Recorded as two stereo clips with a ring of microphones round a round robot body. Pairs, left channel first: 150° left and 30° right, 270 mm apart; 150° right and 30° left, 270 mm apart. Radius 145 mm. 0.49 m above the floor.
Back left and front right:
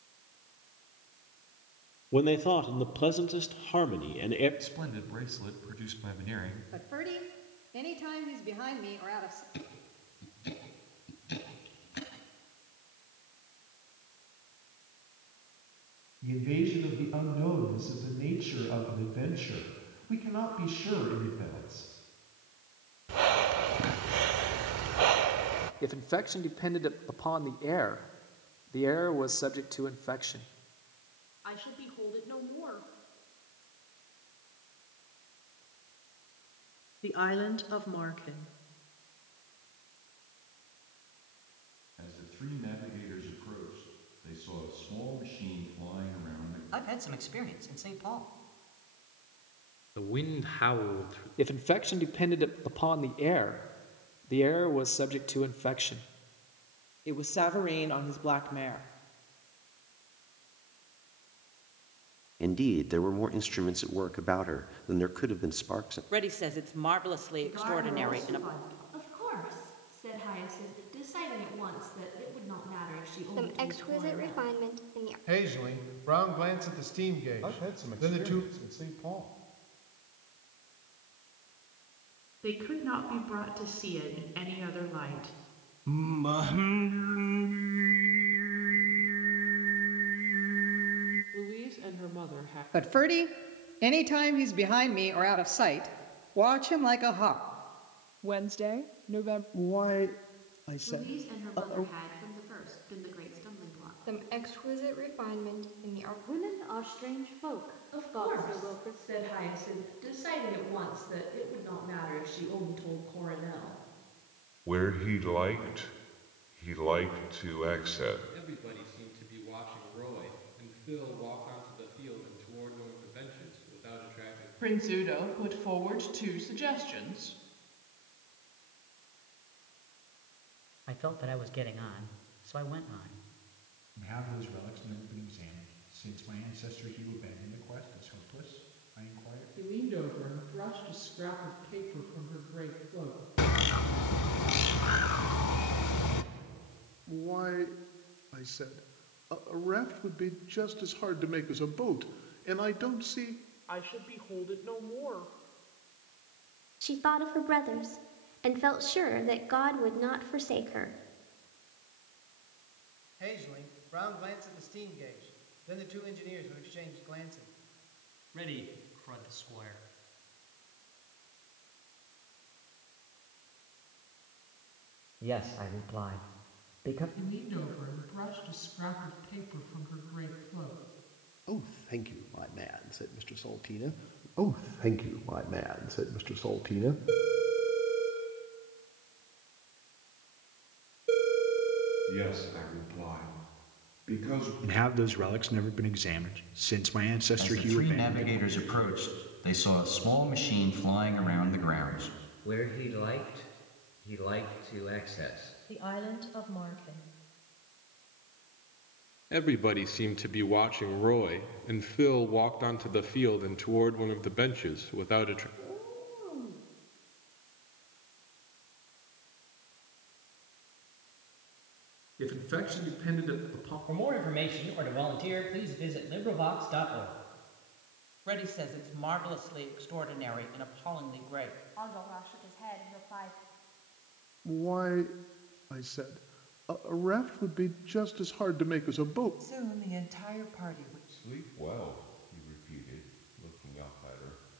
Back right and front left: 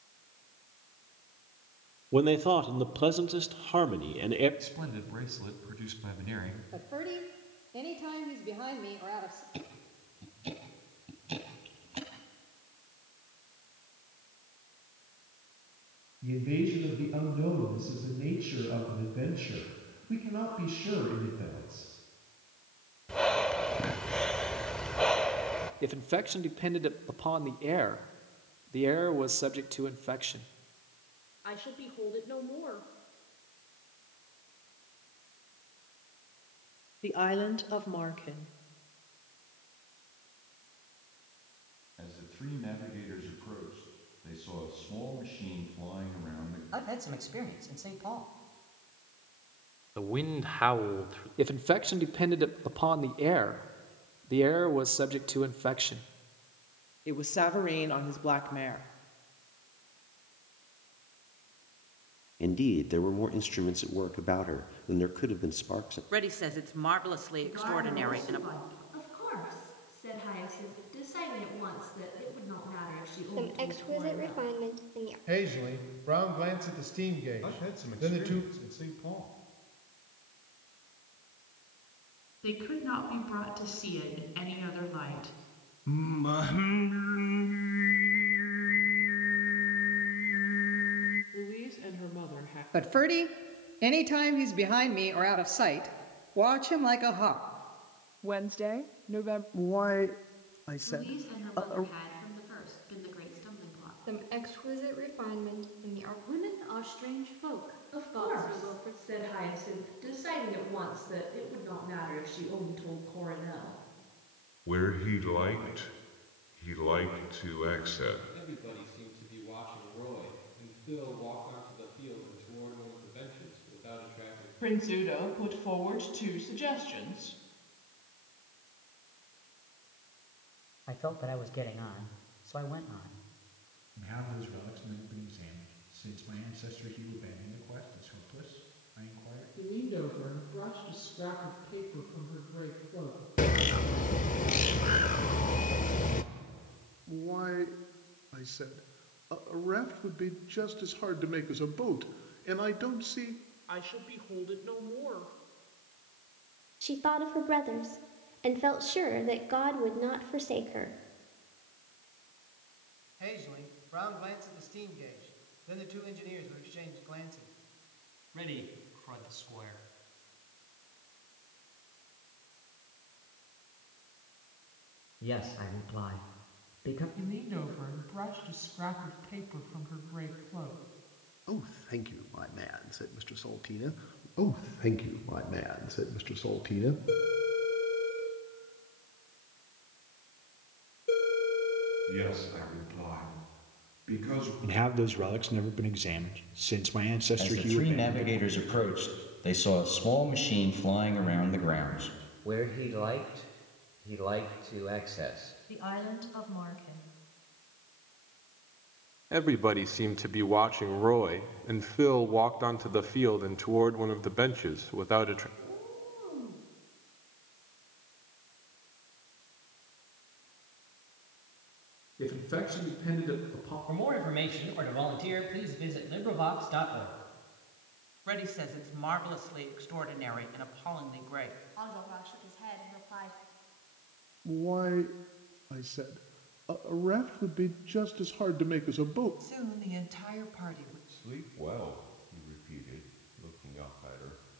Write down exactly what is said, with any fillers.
When they thought in the pleasantest harmony and air. Splendid bracelet produced by veneering. But Ferdy, anytime he's behind me or out of. The invasion of the unknown. This is the nature of an adventure. We cannot be sure in advance. If infection depended upon the air, the air was subject to infection. I shall behold it no more. The island of Marken. As the three navigators approached, they saw a small machine flying around it. I've had some experience in Saint Paul. The wind howled. If infection depended upon the air, the air was subject to infection. It was Savareen on his black mare. Indeed, there were more instruments at work about her than there could have been sparks of. Reddy says it's marvelously extraordinary. In a... Of course, said Hyacinth, deciding at once that it would not matter if she only. Some exquisite refinement in the. Occasionally, Brown glanced at the steam gauge. I've had some experience then the two... in Saint Paul. They could not be brought to see it in any other light. Louise and her mother have. But Ferdy, anytime he's behind me or out of sight, watch him like a hawk. Wednesday, November. Why? I said. Louise and her mother uh, had from the first been the great stumbling block. Some exquisite refinement in the art. Women are strange folk. Of course, said Hyacinth, deciding at once that it would not matter if she only told Coronel. Where he liked, he liked to accept. Everybody seemed to be watching Roy, and Phil walked onto the field and toward one of the benches without attracting. Prince Udo put forward two suggestions. I felt that I was getting on, so I went on. And have those relics never been examined? Since my ancestor Hugh abandoned the quest as hopeless, I inquired. He leaned over and brushed a scrap of paper from her gray cloak. Why, I said, a, a raft would be just as hard to make as a boat, and I don't see... I should behold it no more. She thought of her brothers, and felt sure that God would not forsake her. Occasionally, Brown glanced at the steam gauge. Then the two engineers would exchange glances. Ready, cried the squire. Yes, I replied. Because he leaned over and brushed a scrap of paper from her gray cloak. Oh, thank you, my man, said Mister Saltina. Oh, thank you, my man, said Mister Saltina. Yes, I replied. Because and have those relics never been examined since my ancestor Hugh abandoned? As the three navigators approached, they saw a small machine flying around the grounds. Where he liked, he liked to access. The island of Marken. Everybody seemed to be watching Roy, and Phil walked onto the field and toward one of the benches without a... Tra- If infection depended upon... For more information or to volunteer, please visit LibriVox dot org. Reddy says it's marvelously extraordinary and appallingly great. Ogilvy shook his head and replied, Why, I said, a, a raft would be just as hard to make as a boat. Soon the entire party would... Sleep well, he repeated, looking up at her.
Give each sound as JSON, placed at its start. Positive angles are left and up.
{"t": 2.1, "sound": "a man speaking", "azimuth_deg": 95, "distance_m": 1.0}
{"t": 4.6, "sound": "a man speaking", "azimuth_deg": 5, "distance_m": 3.0}
{"t": 6.7, "sound": "a woman speaking", "azimuth_deg": -40, "distance_m": 1.7}
{"t": 9.5, "sound": "ticking", "azimuth_deg": 100, "distance_m": 3.0}
{"t": 16.2, "sound": "a man speaking", "azimuth_deg": -30, "distance_m": 4.0}
{"t": 23.1, "sound": "breathing", "azimuth_deg": -60, "distance_m": 0.7}
{"t": 25.8, "sound": "a man speaking", "azimuth_deg": 80, "distance_m": 0.9}
{"t": 31.4, "sound": "a woman speaking", "azimuth_deg": 160, "distance_m": 1.5}
{"t": 37.0, "sound": "a woman speaking", "azimuth_deg": 160, "distance_m": 1.3}
{"t": 42.0, "sound": "a man speaking", "azimuth_deg": -60, "distance_m": 4.5}
{"t": 46.7, "sound": "a man speaking", "azimuth_deg": -45, "distance_m": 3.0}
{"t": 50.0, "sound": "a man speaking", "azimuth_deg": 115, "distance_m": 1.3}
{"t": 51.4, "sound": "a man speaking", "azimuth_deg": 95, "distance_m": 0.9}
{"t": 57.1, "sound": "a woman speaking", "azimuth_deg": -175, "distance_m": 1.2}
{"t": 62.4, "sound": "a man speaking", "azimuth_deg": -125, "distance_m": 0.9}
{"t": 66.1, "sound": "a woman speaking", "azimuth_deg": 30, "distance_m": 1.3}
{"t": 67.4, "sound": "a woman speaking", "azimuth_deg": -15, "distance_m": 7.0}
{"t": 68.9, "sound": "a woman speaking", "azimuth_deg": -95, "distance_m": 5.0}
{"t": 73.4, "sound": "a woman speaking", "azimuth_deg": -35, "distance_m": 1.7}
{"t": 75.3, "sound": "a man speaking", "azimuth_deg": -25, "distance_m": 2.0}
{"t": 77.4, "sound": "a man speaking", "azimuth_deg": -105, "distance_m": 1.8}
{"t": 82.4, "sound": "a woman speaking", "azimuth_deg": -115, "distance_m": 5.0}
{"t": 85.9, "sound": "singing", "azimuth_deg": -100, "distance_m": 1.2}
{"t": 91.3, "sound": "a woman speaking", "azimuth_deg": -95, "distance_m": 2.0}
{"t": 92.7, "sound": "a woman speaking", "azimuth_deg": 0, "distance_m": 1.1}
{"t": 98.2, "sound": "a woman speaking", "azimuth_deg": -45, "distance_m": 0.8}
{"t": 99.5, "sound": "a man speaking", "azimuth_deg": 145, "distance_m": 0.8}
{"t": 100.9, "sound": "a woman speaking", "azimuth_deg": -110, "distance_m": 5.5}
{"t": 104.1, "sound": "a woman speaking", "azimuth_deg": -5, "distance_m": 2.5}
{"t": 106.3, "sound": "a woman speaking", "azimuth_deg": 50, "distance_m": 2.0}
{"t": 107.9, "sound": "a woman speaking", "azimuth_deg": -25, "distance_m": 8.5}
{"t": 114.7, "sound": "a man speaking", "azimuth_deg": -115, "distance_m": 2.5}
{"t": 118.3, "sound": "a man speaking", "azimuth_deg": -80, "distance_m": 9.0}
{"t": 124.6, "sound": "a woman speaking", "azimuth_deg": -85, "distance_m": 3.5}
{"t": 130.9, "sound": "a man speaking", "azimuth_deg": -70, "distance_m": 2.0}
{"t": 134.0, "sound": "a man speaking", "azimuth_deg": -10, "distance_m": 3.5}
{"t": 139.6, "sound": "a woman speaking", "azimuth_deg": -75, "distance_m": 10.0}
{"t": 143.4, "sound": "a bird", "azimuth_deg": 150, "distance_m": 0.9}
{"t": 147.1, "sound": "a man speaking", "azimuth_deg": 5, "distance_m": 1.6}
{"t": 153.7, "sound": "a woman speaking", "azimuth_deg": 70, "distance_m": 2.5}
{"t": 156.8, "sound": "a woman speaking", "azimuth_deg": -30, "distance_m": 1.9}
{"t": 163.2, "sound": "a man speaking", "azimuth_deg": 15, "distance_m": 3.5}
{"t": 168.3, "sound": "a man speaking", "azimuth_deg": 15, "distance_m": 3.5}
{"t": 175.2, "sound": "a man speaking", "azimuth_deg": -110, "distance_m": 2.0}
{"t": 177.2, "sound": "a woman speaking", "azimuth_deg": 110, "distance_m": 5.0}
{"t": 181.5, "sound": "a man speaking", "azimuth_deg": -160, "distance_m": 1.3}
{"t": 184.4, "sound": "a man speaking", "azimuth_deg": -110, "distance_m": 1.2}
{"t": 187.1, "sound": "a phone ringing", "azimuth_deg": -95, "distance_m": 7.5}
{"t": 192.1, "sound": "a man speaking", "azimuth_deg": 30, "distance_m": 10.0}
{"t": 194.6, "sound": "a man speaking", "azimuth_deg": -30, "distance_m": 1.5}
{"t": 197.4, "sound": "a man speaking", "azimuth_deg": 145, "distance_m": 3.0}
{"t": 202.4, "sound": "a man speaking", "azimuth_deg": 105, "distance_m": 2.0}
{"t": 205.7, "sound": "a woman speaking", "azimuth_deg": -140, "distance_m": 3.0}
{"t": 209.3, "sound": "a man speaking", "azimuth_deg": 105, "distance_m": 1.0}
{"t": 215.6, "sound": "a cat meowing", "azimuth_deg": 50, "distance_m": 5.0}
{"t": 222.2, "sound": "a man speaking", "azimuth_deg": -75, "distance_m": 6.0}
{"t": 223.9, "sound": "a man speaking", "azimuth_deg": 30, "distance_m": 2.5}
{"t": 228.3, "sound": "a woman speaking", "azimuth_deg": 40, "distance_m": 3.0}
{"t": 231.8, "sound": "a woman speaking", "azimuth_deg": 70, "distance_m": 3.5}
{"t": 234.4, "sound": "a man speaking", "azimuth_deg": 60, "distance_m": 0.9}
{"t": 239.4, "sound": "a woman speaking", "azimuth_deg": 50, "distance_m": 3.0}
{"t": 241.1, "sound": "a man speaking", "azimuth_deg": 90, "distance_m": 2.5}